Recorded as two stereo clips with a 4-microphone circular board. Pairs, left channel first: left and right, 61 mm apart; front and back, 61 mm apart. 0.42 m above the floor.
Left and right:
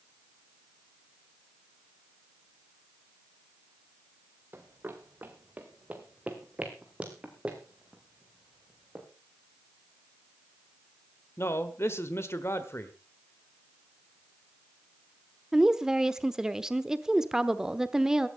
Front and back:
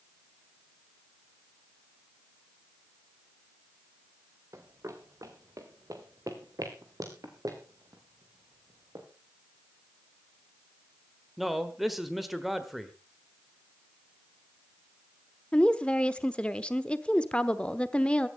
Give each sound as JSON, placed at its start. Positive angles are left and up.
{"t": 4.5, "sound": "running footsteps", "azimuth_deg": -145, "distance_m": 2.5}
{"t": 11.4, "sound": "a man speaking", "azimuth_deg": 95, "distance_m": 1.3}
{"t": 15.5, "sound": "a woman speaking", "azimuth_deg": -35, "distance_m": 0.9}